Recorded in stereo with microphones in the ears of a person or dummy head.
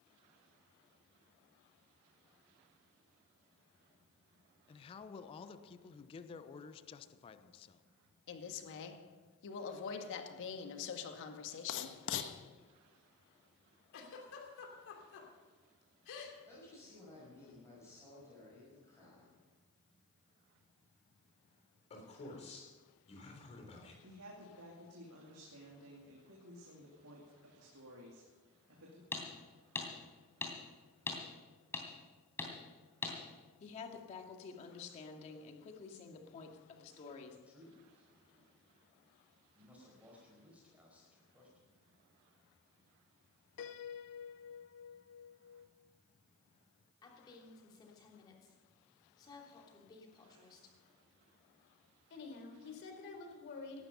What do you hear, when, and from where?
4.7 s a man speaking: 30° left (ahead or behind), 1.0 m
8.3 s a woman speaking: 70° left (ahead or behind), 2 m
11.7 s writing: 65° left (ahead or behind), 1.3 m
13.9 s a giggle: 75° left (ahead or behind), 3 m
16.4 s a man speaking: 15° left (ahead or behind), 6 m
21.9 s a man speaking: 35° left (ahead or behind), 3.5 m
24.0 s a woman speaking: 80° right, 2.5 m
29.1 s hammering: 10° left (ahead or behind), 3 m
33.6 s a woman speaking: 35° left (ahead or behind), 2 m
37.5 s a man speaking: 5° right (ahead or behind), 5 m
43.6 s a piano: 60° left (ahead or behind), 1.3 m
47.0 s a woman speaking: 25° left (ahead or behind), 3 m
52.1 s a woman speaking: 65° left (ahead or behind), 4 m